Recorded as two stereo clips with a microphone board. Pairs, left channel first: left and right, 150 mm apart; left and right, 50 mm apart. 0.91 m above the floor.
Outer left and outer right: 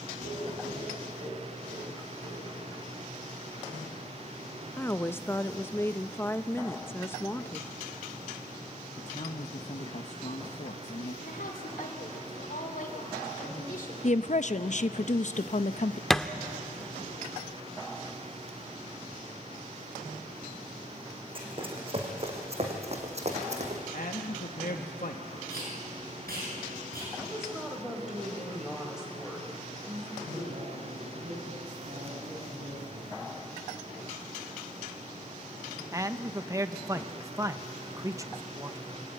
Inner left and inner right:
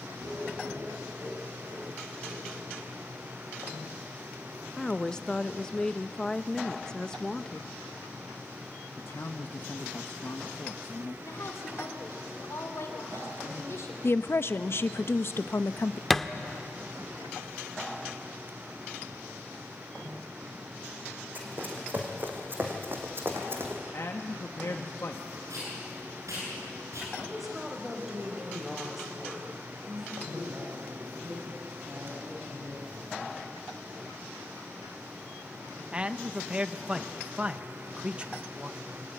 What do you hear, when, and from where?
0.1 s laughter: 65° right (ahead or behind), 9 m
4.8 s a woman speaking: 15° left (ahead or behind), 0.6 m
9.0 s a man speaking: 55° left (ahead or behind), 0.9 m
11.2 s a woman speaking: 65° left (ahead or behind), 3.5 m
14.0 s a woman speaking: 55° left (ahead or behind), 0.5 m
16.1 s a thud: centre (ahead or behind), 0.7 m
21.4 s running footsteps: 35° right (ahead or behind), 4 m; by 23.8 s 50° right (ahead or behind), 3 m
23.9 s a man speaking: 65° left (ahead or behind), 1.2 m
25.5 s tape being pulled: 90° right, 8.5 m
27.2 s a woman speaking: 5° right (ahead or behind), 4.5 m
30.2 s a man speaking: 75° right (ahead or behind), 7 m
35.9 s a man speaking: 20° right (ahead or behind), 0.8 m